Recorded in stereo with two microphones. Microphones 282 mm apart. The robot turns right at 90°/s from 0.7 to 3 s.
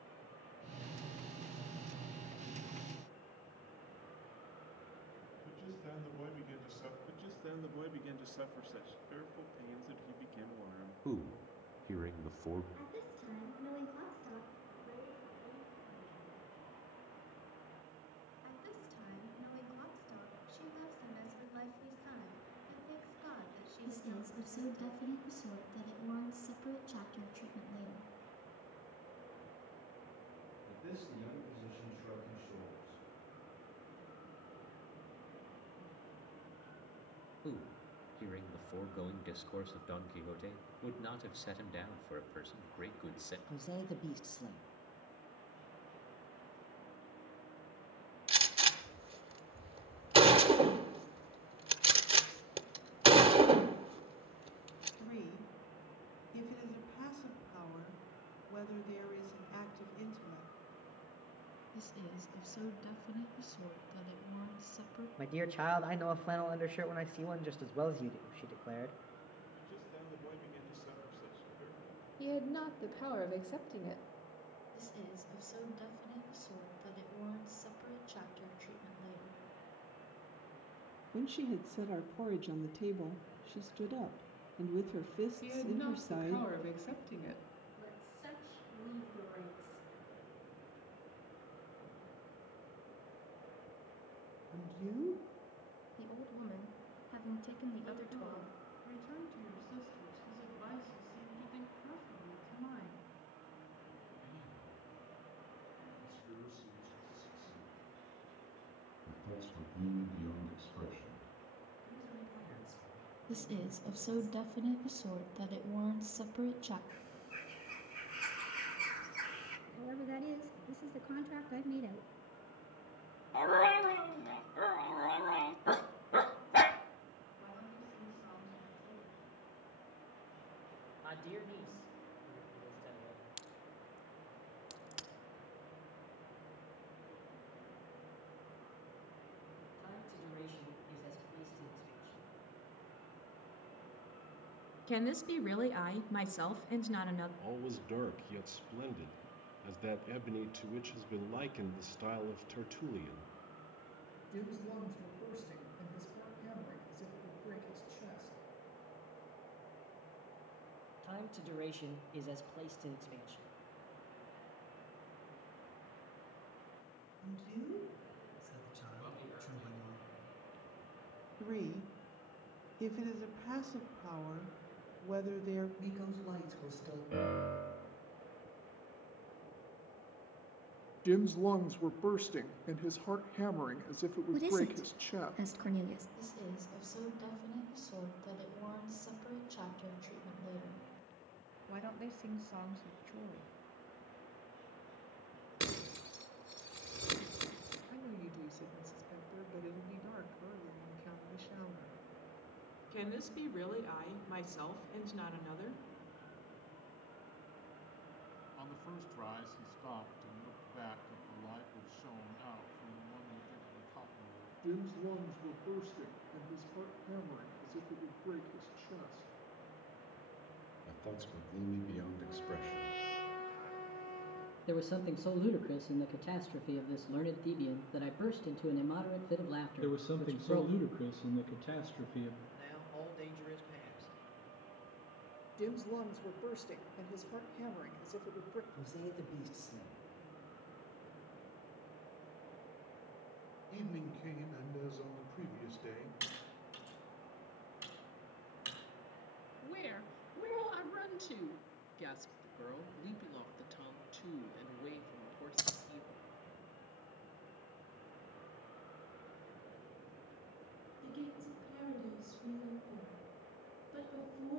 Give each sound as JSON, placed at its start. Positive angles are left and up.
{"t": 5.5, "sound": "a man speaking", "side_deg": 0, "distance_m": 4.5}
{"t": 7.1, "sound": "a man speaking", "side_deg": -50, "distance_m": 1.0}
{"t": 11.1, "sound": "a man speaking", "side_deg": -10, "distance_m": 0.6}
{"t": 12.8, "sound": "a woman speaking", "side_deg": -20, "distance_m": 10.0}
{"t": 14.7, "sound": "a woman speaking", "side_deg": -40, "distance_m": 5.0}
{"t": 18.4, "sound": "a woman speaking", "side_deg": -65, "distance_m": 2.0}
{"t": 23.9, "sound": "a woman speaking", "side_deg": 55, "distance_m": 5.5}
{"t": 30.6, "sound": "a man speaking", "side_deg": -55, "distance_m": 6.5}
{"t": 37.4, "sound": "a man speaking", "side_deg": 40, "distance_m": 0.8}
{"t": 43.5, "sound": "a man speaking", "side_deg": 15, "distance_m": 0.6}
{"t": 48.3, "sound": "a gunshot", "side_deg": -20, "distance_m": 0.6}
{"t": 55.0, "sound": "a woman speaking", "side_deg": 75, "distance_m": 1.6}
{"t": 61.7, "sound": "a woman speaking", "side_deg": 60, "distance_m": 0.9}
{"t": 65.2, "sound": "a man speaking", "side_deg": -5, "distance_m": 0.6}
{"t": 69.5, "sound": "a man speaking", "side_deg": 50, "distance_m": 3.0}
{"t": 72.2, "sound": "a woman speaking", "side_deg": 15, "distance_m": 1.2}
{"t": 74.7, "sound": "a woman speaking", "side_deg": 45, "distance_m": 1.8}
{"t": 81.1, "sound": "a woman speaking", "side_deg": -25, "distance_m": 0.6}
{"t": 85.4, "sound": "a woman speaking", "side_deg": 45, "distance_m": 1.7}
{"t": 87.8, "sound": "a woman speaking", "side_deg": -10, "distance_m": 6.5}
{"t": 94.5, "sound": "a man speaking", "side_deg": -10, "distance_m": 1.1}
{"t": 96.0, "sound": "a woman speaking", "side_deg": 50, "distance_m": 0.9}
{"t": 97.8, "sound": "a woman speaking", "side_deg": 45, "distance_m": 5.5}
{"t": 104.2, "sound": "a man speaking", "side_deg": -35, "distance_m": 10.0}
{"t": 109.1, "sound": "a man speaking", "side_deg": -70, "distance_m": 6.0}
{"t": 111.8, "sound": "a man speaking", "side_deg": -60, "distance_m": 4.5}
{"t": 113.3, "sound": "a woman speaking", "side_deg": -20, "distance_m": 0.9}
{"t": 116.9, "sound": "a bird", "side_deg": 50, "distance_m": 1.7}
{"t": 119.7, "sound": "a woman speaking", "side_deg": -35, "distance_m": 0.7}
{"t": 123.3, "sound": "a dog barking", "side_deg": 40, "distance_m": 0.6}
{"t": 127.4, "sound": "a woman speaking", "side_deg": -55, "distance_m": 7.0}
{"t": 131.0, "sound": "a man speaking", "side_deg": -10, "distance_m": 3.0}
{"t": 133.4, "sound": "a crack", "side_deg": -5, "distance_m": 0.8}
{"t": 139.8, "sound": "a man speaking", "side_deg": 10, "distance_m": 7.5}
{"t": 144.9, "sound": "a woman speaking", "side_deg": 45, "distance_m": 0.7}
{"t": 147.4, "sound": "a man speaking", "side_deg": -30, "distance_m": 0.7}
{"t": 154.3, "sound": "a woman speaking", "side_deg": 35, "distance_m": 9.0}
{"t": 161.0, "sound": "a man speaking", "side_deg": -25, "distance_m": 1.1}
{"t": 167.2, "sound": "a man speaking", "side_deg": -75, "distance_m": 4.0}
{"t": 169.0, "sound": "a man speaking", "side_deg": 60, "distance_m": 6.0}
{"t": 171.4, "sound": "a woman speaking", "side_deg": -10, "distance_m": 1.0}
{"t": 175.8, "sound": "a woman speaking", "side_deg": -10, "distance_m": 4.0}
{"t": 177.1, "sound": "a piano", "side_deg": -30, "distance_m": 8.5}
{"t": 181.1, "sound": "a woman speaking", "side_deg": 5, "distance_m": 0.6}
{"t": 184.3, "sound": "a woman speaking", "side_deg": -35, "distance_m": 0.7}
{"t": 186.2, "sound": "a woman speaking", "side_deg": 15, "distance_m": 3.5}
{"t": 191.7, "sound": "a woman speaking", "side_deg": -30, "distance_m": 0.8}
{"t": 195.6, "sound": "breaking glass", "side_deg": -75, "distance_m": 1.7}
{"t": 197.9, "sound": "a woman speaking", "side_deg": -65, "distance_m": 1.0}
{"t": 202.9, "sound": "a woman speaking", "side_deg": 50, "distance_m": 1.3}
{"t": 208.6, "sound": "a man speaking", "side_deg": 15, "distance_m": 1.2}
{"t": 214.6, "sound": "a woman speaking", "side_deg": -65, "distance_m": 1.1}
{"t": 220.9, "sound": "a man speaking", "side_deg": 50, "distance_m": 2.5}
{"t": 222.2, "sound": "a trumpet", "side_deg": 30, "distance_m": 1.6}
{"t": 224.7, "sound": "a man speaking", "side_deg": 60, "distance_m": 0.8}
{"t": 229.8, "sound": "a man speaking", "side_deg": 50, "distance_m": 0.8}
{"t": 232.4, "sound": "a man speaking", "side_deg": 40, "distance_m": 2.5}
{"t": 235.6, "sound": "a woman speaking", "side_deg": 35, "distance_m": 1.0}
{"t": 238.7, "sound": "a man speaking", "side_deg": 65, "distance_m": 1.9}
{"t": 243.7, "sound": "a man speaking", "side_deg": 40, "distance_m": 1.9}
{"t": 246.2, "sound": "typing on a keyboard", "side_deg": -10, "distance_m": 4.0}
{"t": 249.6, "sound": "a woman speaking", "side_deg": 45, "distance_m": 0.7}
{"t": 255.6, "sound": "scissors", "side_deg": 15, "distance_m": 0.7}
{"t": 261.0, "sound": "a woman speaking", "side_deg": -50, "distance_m": 9.5}